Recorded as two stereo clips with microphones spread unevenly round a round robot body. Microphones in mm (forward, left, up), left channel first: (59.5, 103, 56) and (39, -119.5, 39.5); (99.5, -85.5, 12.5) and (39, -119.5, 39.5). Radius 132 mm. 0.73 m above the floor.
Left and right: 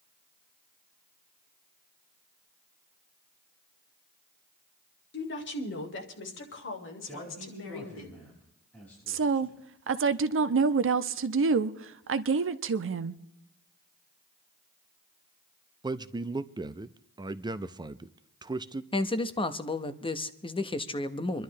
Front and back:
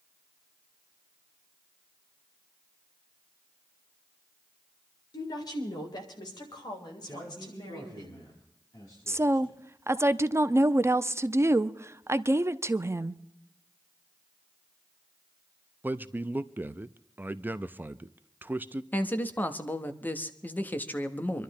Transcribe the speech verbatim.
Do not you know that Mister Collins Daddy wants to marry him? So, as I did not know what else to do, I gave it to him. Pledgeby looked at it, identified it, twisted. Hence it is possible that this is the history of the moon.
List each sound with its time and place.
5.1 s a woman speaking: 45° left, 2.5 m; by 8.1 s 55° left, 4 m
7.1 s a man speaking: straight ahead, 6 m
9.1 s a woman speaking: 85° right, 0.9 m
15.8 s a man speaking: 70° right, 0.6 m
18.9 s a man speaking: 20° left, 1.0 m